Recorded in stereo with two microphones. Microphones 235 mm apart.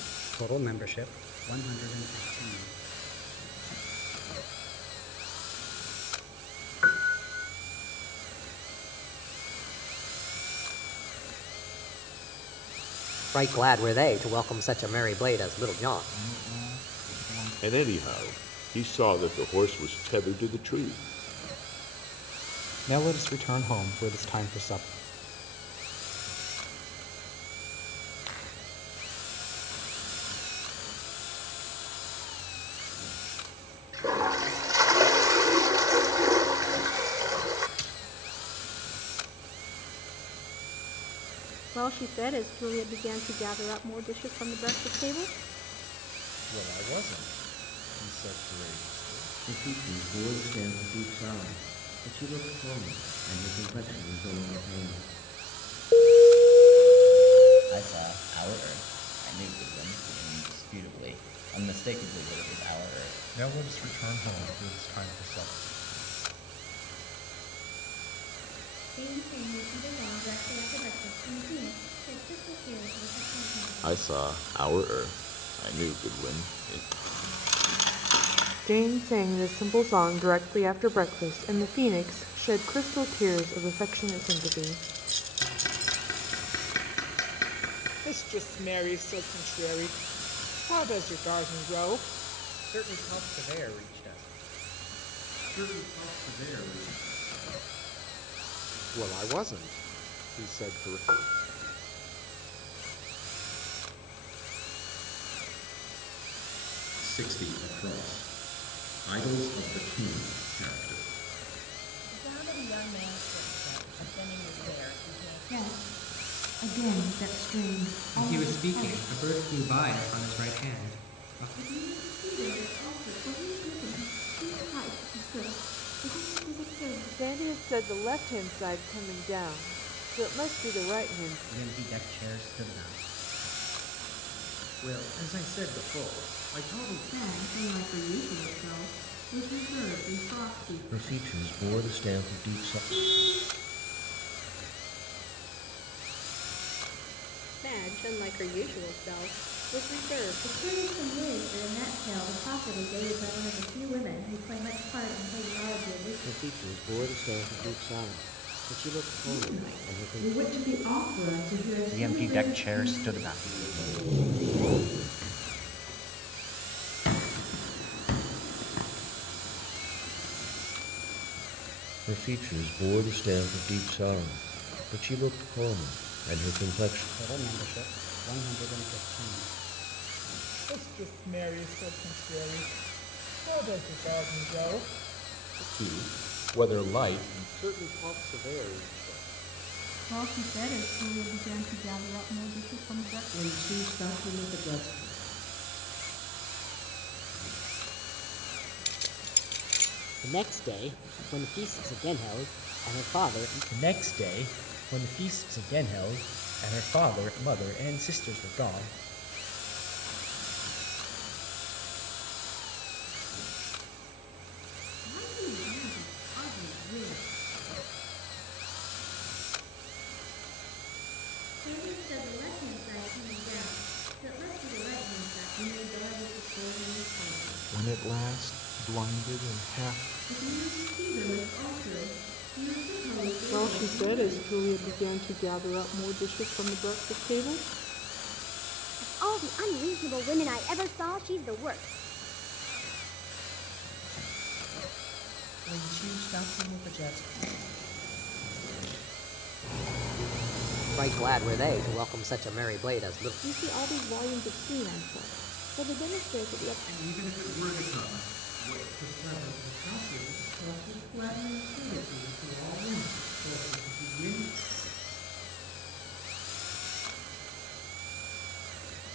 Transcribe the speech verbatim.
Total membership, one hundred fifteen. Right glad were they to welcome such a merry blade as Little John. And anyhow, he saw that the horse was tethered to the tree. Now let us return home, for it is time for supper. Well, she said as Julia began to gather up more dishes from the breakfast table. Well, I wasn't, he said courageously. The teaspoons bore the stamp of deep sorrow, but she looked calmer, and her complexion was no longer pale. I saw our Earth. I knew Goodwin, indisputably, unmistakably that it was our Earth. Now let us return home, for it is time for supper. I saw our Earth. I knew Goodwin. In... Jane sang this simple song directly after breakfast, and the Phoenix shed crystal tears of affectionate sympathy. Mistress Mary is so contrary. How does your garden grow? Certain puffs of air reached us. Certain puffs of air reached us. Well, I wasn't, he said correctly. Sixty across. Idols of the King character. The sound of a young man's footstep ascending the stairs became... Yes. Again, that strain. As he was speaking, a bird flew by upon his right hand. A... When he was looking, Jesus Christ stood. Behind his appearance. Sandy had said the left-hand side coming down, so it must be the right-hand. The empty deck chairs stood about. Well, as I said before, my total plan, unlike her usual self, was reserved and frosty. Her features bore the stamp of deep sorrow. Madge, unlike her usual self, was reserved. The curious thing is that in that tale, the prophet is aided by one of the few women who play much part in hagiology of Israel. Her features bore the stamp of deep sorrow, but she looked calmer, and her com- We went to the opera to hear a The empty deck chairs stood about. Her features bore the stamp of deep sorrow, but she looked calmer, and her complexion... Total membership, one hundred fifteen. Mistress Mary is so contrary. How does your garden grow? Two, whether light and certain puffs of air reached us. Well, she said as Julia began to gather up more dishes from the breakfast. When two stopped to look at Judson. The next day, when the feast was again held, and her father... The next day, when the feast was again held, and her father, mother, and sisters were gone, when at last, blinded and half... If you were to see them as altered, you would suppose they Well, she said as Julia began to gather up more dishes from the breakfast table. Of all the unreasonable women I ever saw, she's the worst. When two stopped to look at Judson. Right glad were they to welcome such a merry blade as Little... You see all these volumes of steam, I thought. Well, they demonstrate that the... And even if it were to come, what could flatter Picasso talks with flattering courtesy to all women, for at the beginning...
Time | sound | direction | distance
0.4 | a man speaking | 40° left (ahead or behind) | 1.0 m
6.8 | a piano | 60° left (ahead or behind) | 0.9 m
13.3 | a man speaking | 10° left (ahead or behind) | 0.9 m
16.1 | a man speaking | 15° right (ahead or behind) | 2.5 m
17.6 | a man speaking | 25° left (ahead or behind) | 1.0 m
22.9 | a man speaking | 25° left (ahead or behind) | 1.0 m
28.3 | a finger snap | 30° left (ahead or behind) | 8.5 m
33.9 | a toilet flushing | 15° right (ahead or behind) | 1.5 m
37.8 | a splash | 70° left (ahead or behind) | 1.1 m
41.8 | a woman speaking | 10° left (ahead or behind) | 0.9 m
44.7 | cutlery clinking | 45° left (ahead or behind) | 3 m
46.5 | a man speaking | 55° right (ahead or behind) | 1.4 m
49.5 | a man speaking | 10° left (ahead or behind) | 5.5 m
55.9 | an alarm | 25° left (ahead or behind) | 2 m
57.7 | a man speaking | 35° right (ahead or behind) | 2.5 m
63.4 | a man speaking | 55° left (ahead or behind) | 2 m
69.0 | a woman speaking | 45° left (ahead or behind) | 8 m
73.8 | a man speaking | 20° right (ahead or behind) | 0.8 m
76.9 | a dropped coin | 70° right (ahead or behind) | 1.8 m
78.7 | a woman speaking | 10° right (ahead or behind) | 0.8 m
84.0 | keys jangling | 60° right (ahead or behind) | 0.9 m
85.4 | ticking | 15° left (ahead or behind) | 6 m
88.0 | a woman speaking | 30° left (ahead or behind) | 1.0 m
92.7 | a man speaking | 50° left (ahead or behind) | 2 m
95.5 | a man speaking | 75° left (ahead or behind) | 5.5 m
98.9 | a man speaking | 5° right (ahead or behind) | 0.8 m
101.1 | a piano | 25° right (ahead or behind) | 0.9 m
107.0 | a man speaking | 65° left (ahead or behind) | 6 m
112.1 | a woman speaking | 70° left (ahead or behind) | 2.5 m
115.5 | a woman speaking | 45° left (ahead or behind) | 4 m
118.2 | a man speaking | 45° left (ahead or behind) | 4.5 m
121.6 | a woman speaking | 70° right (ahead or behind) | 6 m
123.2 | a woman speaking | 10° left (ahead or behind) | 5 m
127.2 | a woman speaking | 15° right (ahead or behind) | 0.8 m
131.5 | a man speaking | 65° right (ahead or behind) | 2.0 m
134.8 | a man speaking | centre (ahead or behind) | 5 m
137.1 | a woman speaking | 70° left (ahead or behind) | 3.5 m
140.9 | a man speaking | 60° right (ahead or behind) | 1.6 m
142.9 | a car horn | 25° right (ahead or behind) | 7 m
147.6 | a woman speaking | 40° left (ahead or behind) | 1.6 m
150.4 | a woman speaking | 10° right (ahead or behind) | 7 m
156.2 | a man speaking | 25° right (ahead or behind) | 1.0 m
159.3 | a woman speaking | 80° right | 7.5 m
161.9 | a man speaking | 5° right (ahead or behind) | 2.5 m
163.4 | tape being pulled | 25° right (ahead or behind) | 1.1 m
165.2 | a rattle | 5° right (ahead or behind) | 9.5 m
167.1 | a gunshot | 65° left (ahead or behind) | 1.6 m
172.1 | a man speaking | 40° right (ahead or behind) | 1.3 m
177.2 | a man speaking | 30° left (ahead or behind) | 2.0 m
180.7 | a woman speaking | 40° right (ahead or behind) | 1.5 m
185.7 | a man speaking | 20° left (ahead or behind) | 2 m
187.6 | a man speaking | 25° right (ahead or behind) | 1.5 m
190.1 | a woman speaking | 5° left (ahead or behind) | 2.5 m
193.3 | a woman speaking | 20° left (ahead or behind) | 6 m
198.8 | keys jangling | 45° left (ahead or behind) | 0.7 m
200.2 | a man speaking | 25° left (ahead or behind) | 0.8 m
203.7 | a man speaking | 50° left (ahead or behind) | 1.5 m
215.1 | a woman speaking | 60° left (ahead or behind) | 4 m
221.7 | a woman speaking | 65° right (ahead or behind) | 5.5 m
225.6 | a woman speaking | 30° right (ahead or behind) | 6 m
227.7 | a man speaking | centre (ahead or behind) | 1.0 m
230.3 | a woman speaking | 80° right | 5.5 m
233.5 | a woman speaking | 25° left (ahead or behind) | 1.4 m
239.0 | a woman speaking | 5° right (ahead or behind) | 0.8 m
245.7 | a woman speaking | 45° left (ahead or behind) | 2.5 m
247.3 | a bird | 15° left (ahead or behind) | 9.5 m
249.6 | cutlery clinking | 5° left (ahead or behind) | 0.6 m
251.0 | a man speaking | 15° right (ahead or behind) | 0.9 m
253.4 | a woman speaking | 35° left (ahead or behind) | 1.1 m
256.9 | a man speaking | 60° right (ahead or behind) | 5 m
259.0 | a man speaking | 70° right (ahead or behind) | 7.5 m
264.5 | a doorbell | 75° right (ahead or behind) | 9.5 m